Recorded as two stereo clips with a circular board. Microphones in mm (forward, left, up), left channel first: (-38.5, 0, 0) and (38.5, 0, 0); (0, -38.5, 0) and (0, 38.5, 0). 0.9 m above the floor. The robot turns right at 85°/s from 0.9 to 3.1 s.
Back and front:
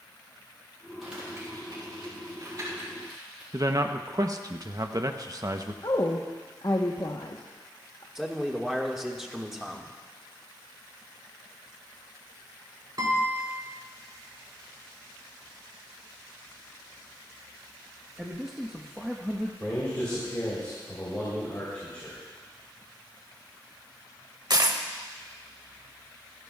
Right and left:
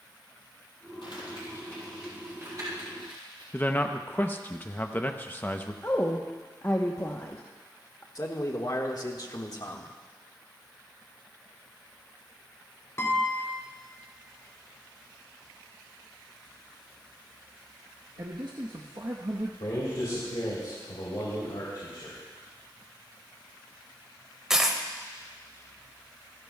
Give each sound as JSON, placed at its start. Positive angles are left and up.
{"t": 1.0, "sound": "crumpling", "azimuth_deg": -90, "distance_m": 6.0}
{"t": 3.5, "sound": "a man speaking", "azimuth_deg": -30, "distance_m": 0.7}
{"t": 5.8, "sound": "a woman speaking", "azimuth_deg": -150, "distance_m": 1.0}
{"t": 8.2, "sound": "a man speaking", "azimuth_deg": -85, "distance_m": 1.3}
{"t": 13.0, "sound": "a guitar", "azimuth_deg": -40, "distance_m": 3.0}
{"t": 18.2, "sound": "a man speaking", "azimuth_deg": 80, "distance_m": 1.0}
{"t": 19.6, "sound": "a man speaking", "azimuth_deg": -110, "distance_m": 3.5}
{"t": 24.5, "sound": "a dropped coin", "azimuth_deg": 5, "distance_m": 0.9}